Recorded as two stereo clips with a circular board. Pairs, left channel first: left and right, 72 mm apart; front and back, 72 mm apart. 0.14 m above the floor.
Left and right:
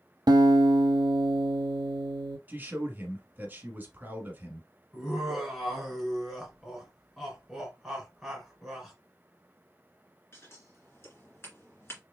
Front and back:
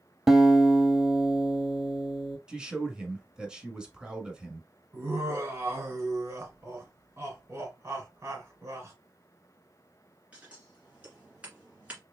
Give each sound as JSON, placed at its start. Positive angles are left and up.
{"t": 0.3, "sound": "a guitar", "azimuth_deg": -90, "distance_m": 0.8}
{"t": 2.5, "sound": "a man speaking", "azimuth_deg": -115, "distance_m": 1.2}
{"t": 4.9, "sound": "laughter", "azimuth_deg": 180, "distance_m": 1.8}
{"t": 10.3, "sound": "scissors", "azimuth_deg": 120, "distance_m": 2.0}